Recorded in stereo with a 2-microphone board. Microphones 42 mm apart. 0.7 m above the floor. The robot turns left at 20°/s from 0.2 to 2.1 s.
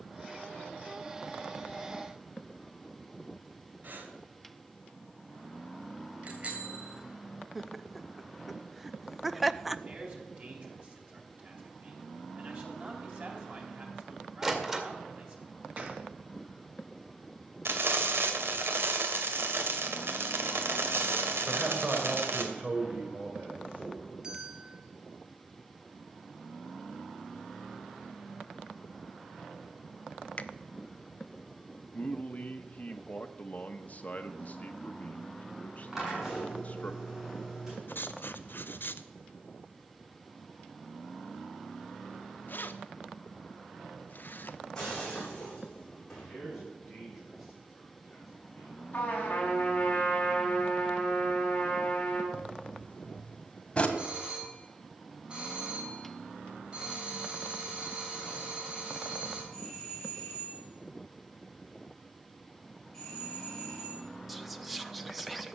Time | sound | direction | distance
3.8 | breathing | 50° right (ahead or behind) | 2.0 m
6.2 | a bicycle bell | 35° right (ahead or behind) | 2.5 m
7.5 | laughter | 5° right (ahead or behind) | 0.5 m
9.9 | a man speaking | 40° right (ahead or behind) | 4 m
14.4 | a door slam | 15° right (ahead or behind) | 2 m
15.8 | a gunshot | 35° right (ahead or behind) | 2 m
17.6 | frying | 75° right (ahead or behind) | 2 m
21.5 | a man speaking | 30° right (ahead or behind) | 3 m
24.2 | a bell | 20° right (ahead or behind) | 1.2 m
30.4 | a finger snap | 35° left (ahead or behind) | 0.7 m
31.9 | a man speaking | 40° left (ahead or behind) | 0.9 m
35.9 | a drill | 10° right (ahead or behind) | 6 m
37.9 | writing | 60° left (ahead or behind) | 0.8 m
42.5 | keys jangling | 55° left (ahead or behind) | 0.9 m
44.7 | breaking glass | 15° left (ahead or behind) | 9 m
46.3 | a man speaking | 5° left (ahead or behind) | 8 m
48.9 | a trumpet | 35° left (ahead or behind) | 4.5 m
52.3 | a pop | 30° left (ahead or behind) | 1.6 m
54.0 | a doorbell | 25° right (ahead or behind) | 4.5 m
59.5 | a doorbell | 10° left (ahead or behind) | 4 m
64.3 | whispering | centre (ahead or behind) | 0.7 m